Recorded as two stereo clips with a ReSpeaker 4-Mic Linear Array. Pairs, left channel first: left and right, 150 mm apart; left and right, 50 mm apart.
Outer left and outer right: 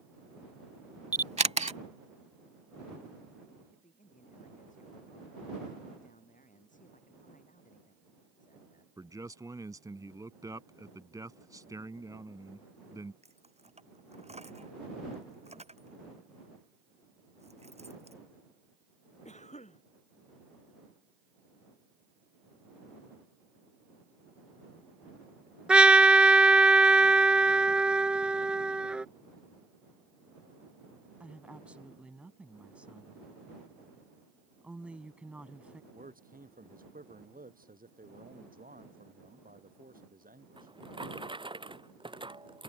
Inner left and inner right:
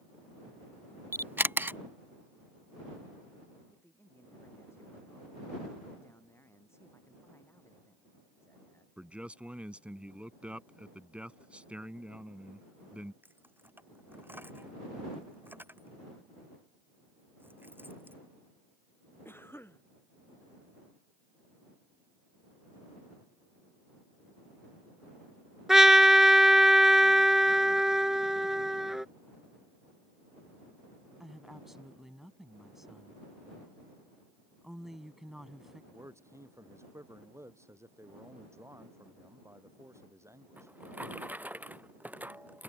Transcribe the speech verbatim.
For just one instant, he looked up at the death staring down on him, then I have absolutely nothing, my son. Only you cannot have fixed. Words came from his quivering lips as if they were only drawn from him by the force of his anguish.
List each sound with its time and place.
1.1 s a camera shutter: 45° right (ahead or behind)
3.7 s a man speaking: 55° left (ahead or behind)
9.0 s a man speaking: 20° right (ahead or behind)
13.2 s keys jangling: 45° right (ahead or behind)
19.2 s a cough: 50° left (ahead or behind)
25.7 s a trumpet: 5° right (ahead or behind)
31.2 s a woman speaking: 10° right (ahead or behind)
35.9 s a man speaking: 65° right (ahead or behind)
40.6 s a drawer: 30° right (ahead or behind)